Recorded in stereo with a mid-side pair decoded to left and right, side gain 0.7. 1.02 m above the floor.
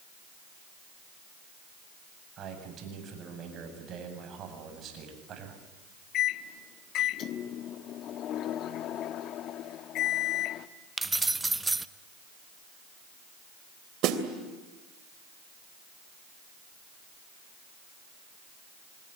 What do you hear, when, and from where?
2.4 s a man speaking: 45° right, 8 m
6.1 s a microwave: 50° left, 1.2 m
11.0 s keys jangling: 10° right, 1.0 m
14.0 s a snare drum: 55° right, 3 m